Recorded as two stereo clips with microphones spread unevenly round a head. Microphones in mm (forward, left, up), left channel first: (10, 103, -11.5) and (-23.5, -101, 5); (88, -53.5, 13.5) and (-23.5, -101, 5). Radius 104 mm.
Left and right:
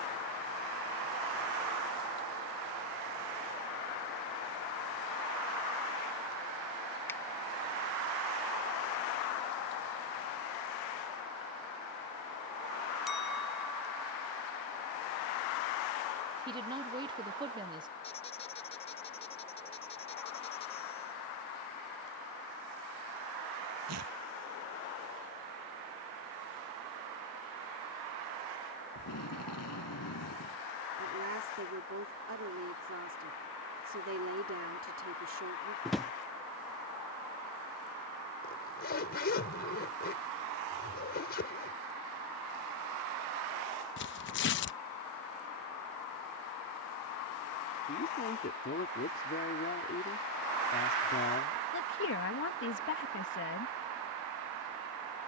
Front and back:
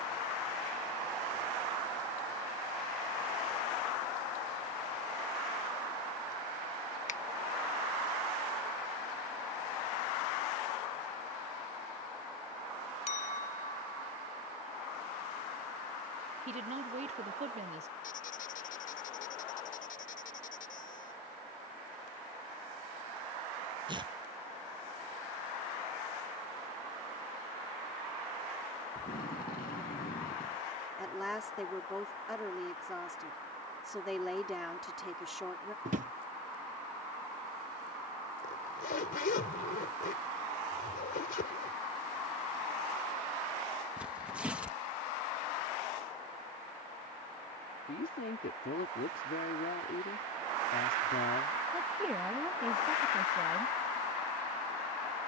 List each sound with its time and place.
7.1 s a finger snap: straight ahead
13.1 s a clink: 10° right
16.5 s a woman speaking: 170° right
18.0 s a squeak: 15° left
23.9 s tearing paper: 105° right
28.9 s tape being pulled: 60° left
31.0 s a woman speaking: 65° right
35.9 s a drawer: 175° left
38.4 s a zipper: 30° left
44.0 s tearing paper: 120° left
47.9 s a woman speaking: 30° left
51.7 s a woman speaking: 115° left